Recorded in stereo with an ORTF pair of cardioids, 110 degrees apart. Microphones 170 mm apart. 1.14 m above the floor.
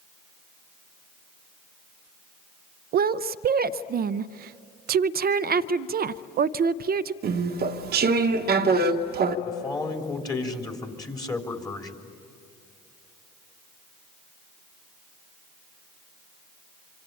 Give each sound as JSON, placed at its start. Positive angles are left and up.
{"t": 2.9, "sound": "a woman speaking", "azimuth_deg": -60, "distance_m": 0.5}
{"t": 7.2, "sound": "chewing", "azimuth_deg": -70, "distance_m": 1.1}
{"t": 9.5, "sound": "a man speaking", "azimuth_deg": 20, "distance_m": 3.5}